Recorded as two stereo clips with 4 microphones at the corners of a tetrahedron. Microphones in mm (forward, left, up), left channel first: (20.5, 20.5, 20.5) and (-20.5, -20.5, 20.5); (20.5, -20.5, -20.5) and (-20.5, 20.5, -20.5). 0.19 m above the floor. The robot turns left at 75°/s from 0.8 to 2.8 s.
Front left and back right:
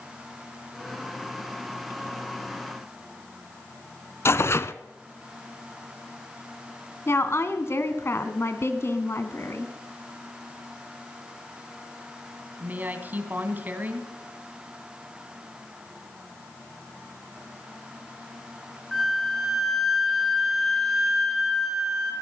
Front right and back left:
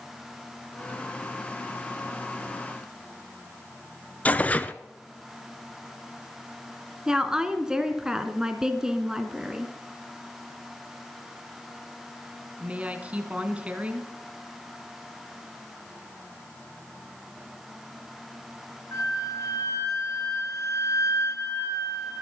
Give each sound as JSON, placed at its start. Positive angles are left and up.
{"t": 4.2, "sound": "tearing paper", "azimuth_deg": 15, "distance_m": 0.8}
{"t": 7.1, "sound": "a woman speaking", "azimuth_deg": 60, "distance_m": 1.9}
{"t": 12.6, "sound": "a woman speaking", "azimuth_deg": -170, "distance_m": 2.0}
{"t": 18.9, "sound": "a flute", "azimuth_deg": -45, "distance_m": 3.5}